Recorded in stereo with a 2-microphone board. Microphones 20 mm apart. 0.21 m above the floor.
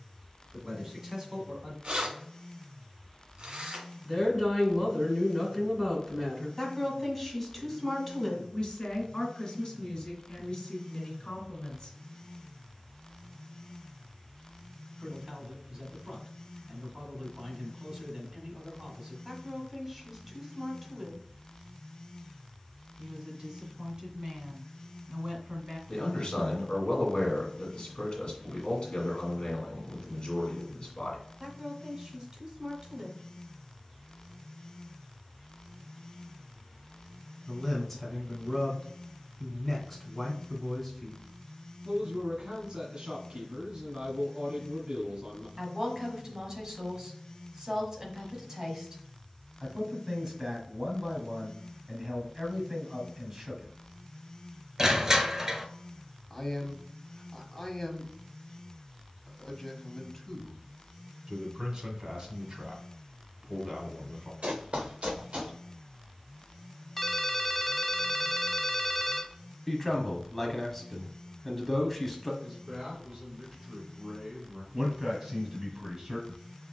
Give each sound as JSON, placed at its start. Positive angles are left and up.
{"t": 0.5, "sound": "a man speaking", "side_deg": -25, "distance_m": 1.5}
{"t": 1.8, "sound": "keys jangling", "side_deg": -50, "distance_m": 1.7}
{"t": 4.0, "sound": "a woman speaking", "side_deg": 10, "distance_m": 1.2}
{"t": 6.6, "sound": "a woman speaking", "side_deg": 5, "distance_m": 1.6}
{"t": 8.5, "sound": "a woman speaking", "side_deg": 50, "distance_m": 2.0}
{"t": 15.0, "sound": "a man speaking", "side_deg": -30, "distance_m": 1.8}
{"t": 19.2, "sound": "a woman speaking", "side_deg": -10, "distance_m": 1.1}
{"t": 23.0, "sound": "a woman speaking", "side_deg": -40, "distance_m": 1.8}
{"t": 25.9, "sound": "a man speaking", "side_deg": 50, "distance_m": 2.0}
{"t": 31.4, "sound": "a woman speaking", "side_deg": -35, "distance_m": 1.6}
{"t": 37.5, "sound": "a man speaking", "side_deg": 15, "distance_m": 2.0}
{"t": 41.9, "sound": "a man speaking", "side_deg": -45, "distance_m": 2.0}
{"t": 45.6, "sound": "a woman speaking", "side_deg": -25, "distance_m": 1.3}
{"t": 49.6, "sound": "a man speaking", "side_deg": -25, "distance_m": 1.5}
{"t": 54.8, "sound": "crushing", "side_deg": -20, "distance_m": 0.7}
{"t": 56.3, "sound": "a man speaking", "side_deg": 20, "distance_m": 1.0}
{"t": 61.3, "sound": "a man speaking", "side_deg": -35, "distance_m": 1.4}
{"t": 64.4, "sound": "running footsteps", "side_deg": -80, "distance_m": 1.0}
{"t": 67.0, "sound": "a ringtone", "side_deg": 15, "distance_m": 0.6}
{"t": 69.7, "sound": "a man speaking", "side_deg": 10, "distance_m": 1.1}
{"t": 72.4, "sound": "a man speaking", "side_deg": -35, "distance_m": 1.9}
{"t": 74.7, "sound": "a man speaking", "side_deg": -25, "distance_m": 1.7}